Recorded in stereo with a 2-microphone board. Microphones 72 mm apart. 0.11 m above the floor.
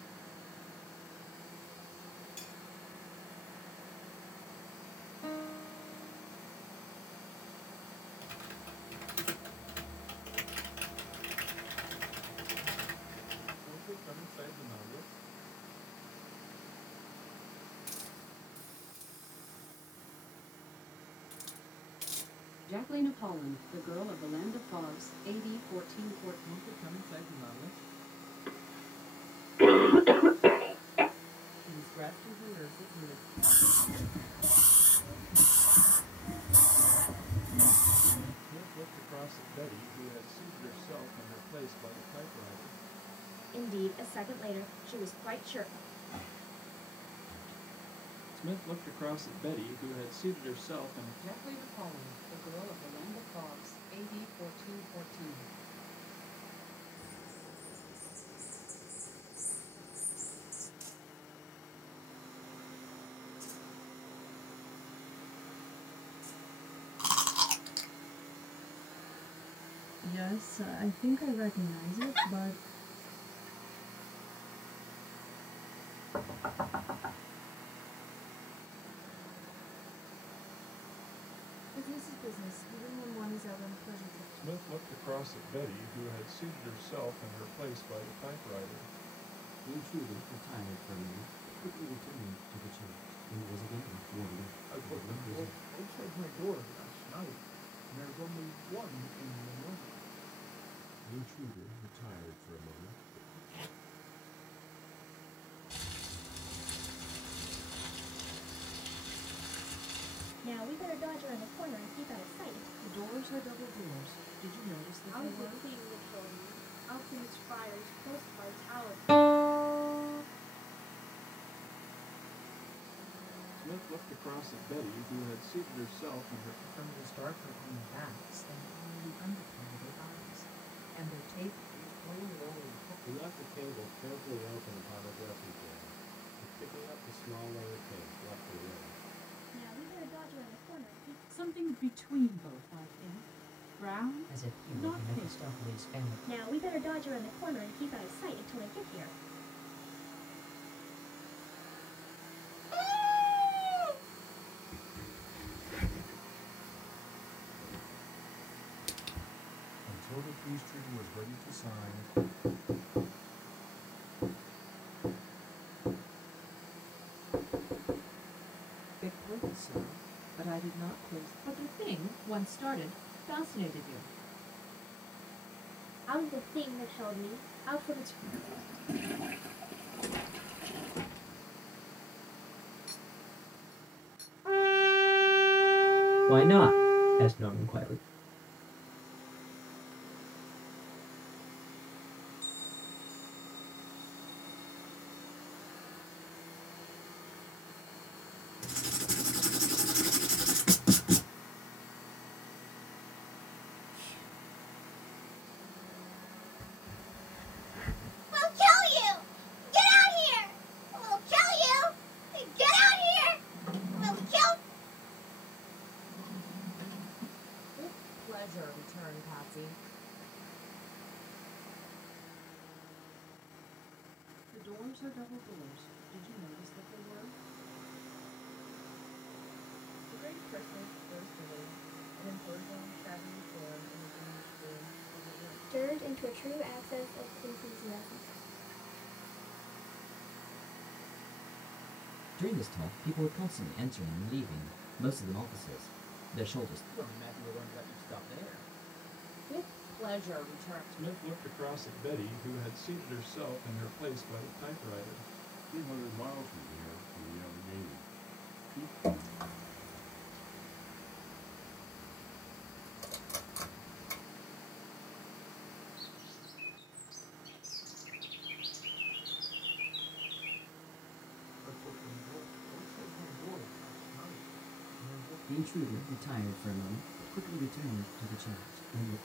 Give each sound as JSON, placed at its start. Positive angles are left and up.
{"t": 2.4, "sound": "cutlery clinking", "side_deg": 15, "distance_m": 1.6}
{"t": 5.2, "sound": "a guitar", "side_deg": 60, "distance_m": 0.7}
{"t": 8.2, "sound": "typing on a keyboard", "side_deg": -30, "distance_m": 1.2}
{"t": 13.6, "sound": "a man speaking", "side_deg": -20, "distance_m": 1.2}
{"t": 17.9, "sound": "a hiss", "side_deg": 0, "distance_m": 1.6}
{"t": 22.7, "sound": "a woman speaking", "side_deg": 15, "distance_m": 2.0}
{"t": 26.4, "sound": "a man speaking", "side_deg": -20, "distance_m": 1.4}
{"t": 28.5, "sound": "a cough", "side_deg": 10, "distance_m": 1.8}
{"t": 31.7, "sound": "a woman speaking", "side_deg": -30, "distance_m": 1.5}
{"t": 33.4, "sound": "a scream", "side_deg": 15, "distance_m": 1.1}
{"t": 38.4, "sound": "a man speaking", "side_deg": 5, "distance_m": 1.2}
{"t": 43.5, "sound": "a woman speaking", "side_deg": 5, "distance_m": 1.8}
{"t": 45.7, "sound": "a cupboard door", "side_deg": 25, "distance_m": 1.3}
{"t": 48.4, "sound": "a man speaking", "side_deg": 5, "distance_m": 1.1}
{"t": 51.2, "sound": "a woman speaking", "side_deg": 10, "distance_m": 1.9}
{"t": 57.0, "sound": "a bird", "side_deg": 35, "distance_m": 0.5}
{"t": 60.8, "sound": "crumpling", "side_deg": -35, "distance_m": 0.7}
{"t": 67.0, "sound": "chewing", "side_deg": -20, "distance_m": 0.9}
{"t": 70.0, "sound": "a woman speaking", "side_deg": -15, "distance_m": 1.7}
{"t": 72.0, "sound": "a giggle", "side_deg": 20, "distance_m": 1.4}
{"t": 76.1, "sound": "knocking", "side_deg": -20, "distance_m": 0.8}
{"t": 81.8, "sound": "a woman speaking", "side_deg": 10, "distance_m": 2.0}
{"t": 84.3, "sound": "a man speaking", "side_deg": 0, "distance_m": 1.5}
{"t": 89.7, "sound": "a man speaking", "side_deg": 10, "distance_m": 1.3}
{"t": 94.7, "sound": "a man speaking", "side_deg": 10, "distance_m": 1.6}
{"t": 101.0, "sound": "a man speaking", "side_deg": 10, "distance_m": 1.8}
{"t": 103.5, "sound": "tape being pulled", "side_deg": -15, "distance_m": 1.4}
{"t": 105.7, "sound": "crumpling", "side_deg": 10, "distance_m": 1.4}
{"t": 110.4, "sound": "a woman speaking", "side_deg": -10, "distance_m": 1.2}
{"t": 112.8, "sound": "a woman speaking", "side_deg": -20, "distance_m": 1.7}
{"t": 115.1, "sound": "a woman speaking", "side_deg": -25, "distance_m": 1.6}
{"t": 119.1, "sound": "a guitar", "side_deg": -10, "distance_m": 0.7}
{"t": 123.6, "sound": "a man speaking", "side_deg": 25, "distance_m": 1.5}
{"t": 126.6, "sound": "a woman speaking", "side_deg": 25, "distance_m": 1.6}
{"t": 131.7, "sound": "a man speaking", "side_deg": 35, "distance_m": 1.4}
{"t": 133.1, "sound": "a man speaking", "side_deg": 0, "distance_m": 1.6}
{"t": 139.5, "sound": "a woman speaking", "side_deg": -25, "distance_m": 1.3}
{"t": 141.3, "sound": "a woman speaking", "side_deg": 15, "distance_m": 1.2}
{"t": 144.3, "sound": "a man speaking", "side_deg": 10, "distance_m": 2.0}
{"t": 146.3, "sound": "a woman speaking", "side_deg": -5, "distance_m": 1.2}
{"t": 152.7, "sound": "a scream", "side_deg": -20, "distance_m": 1.1}
{"t": 154.7, "sound": "a crack", "side_deg": 5, "distance_m": 1.1}
{"t": 159.8, "sound": "a man speaking", "side_deg": 35, "distance_m": 1.5}
{"t": 162.2, "sound": "knocking", "side_deg": 0, "distance_m": 1.6}
{"t": 169.0, "sound": "a woman speaking", "side_deg": -25, "distance_m": 1.3}
{"t": 171.4, "sound": "a woman speaking", "side_deg": 10, "distance_m": 1.5}
{"t": 176.1, "sound": "a woman speaking", "side_deg": -10, "distance_m": 1.1}
{"t": 178.2, "sound": "a toilet flushing", "side_deg": -25, "distance_m": 0.5}
{"t": 179.9, "sound": "a rattle", "side_deg": 50, "distance_m": 0.6}
{"t": 182.9, "sound": "a clink", "side_deg": -15, "distance_m": 1.2}
{"t": 184.4, "sound": "a trumpet", "side_deg": -35, "distance_m": 1.1}
{"t": 186.3, "sound": "a man speaking", "side_deg": 20, "distance_m": 1.8}
{"t": 192.4, "sound": "a bell", "side_deg": 30, "distance_m": 1.0}
{"t": 198.6, "sound": "writing", "side_deg": -10, "distance_m": 1.4}
{"t": 203.9, "sound": "whispering", "side_deg": -25, "distance_m": 1.4}
{"t": 206.6, "sound": "a crack", "side_deg": 15, "distance_m": 0.8}
{"t": 208.3, "sound": "a shout", "side_deg": -35, "distance_m": 1.3}
{"t": 213.5, "sound": "a drawer", "side_deg": -45, "distance_m": 1.4}
{"t": 217.8, "sound": "a woman speaking", "side_deg": 40, "distance_m": 1.4}
{"t": 224.5, "sound": "a woman speaking", "side_deg": -25, "distance_m": 1.5}
{"t": 230.1, "sound": "a woman speaking", "side_deg": -20, "distance_m": 1.4}
{"t": 235.7, "sound": "a woman speaking", "side_deg": 10, "distance_m": 1.9}
{"t": 242.4, "sound": "a man speaking", "side_deg": 0, "distance_m": 1.3}
{"t": 246.9, "sound": "a man speaking", "side_deg": 25, "distance_m": 1.3}
{"t": 249.5, "sound": "a woman speaking", "side_deg": 0, "distance_m": 1.8}
{"t": 250.9, "sound": "a man speaking", "side_deg": -10, "distance_m": 1.9}
{"t": 255.7, "sound": "a man speaking", "side_deg": -20, "distance_m": 1.5}
{"t": 259.0, "sound": "dripping", "side_deg": 40, "distance_m": 1.3}
{"t": 266.0, "sound": "a bird", "side_deg": 70, "distance_m": 0.9}
{"t": 271.6, "sound": "a man speaking", "side_deg": 10, "distance_m": 2.0}
{"t": 275.5, "sound": "a man speaking", "side_deg": 25, "distance_m": 1.9}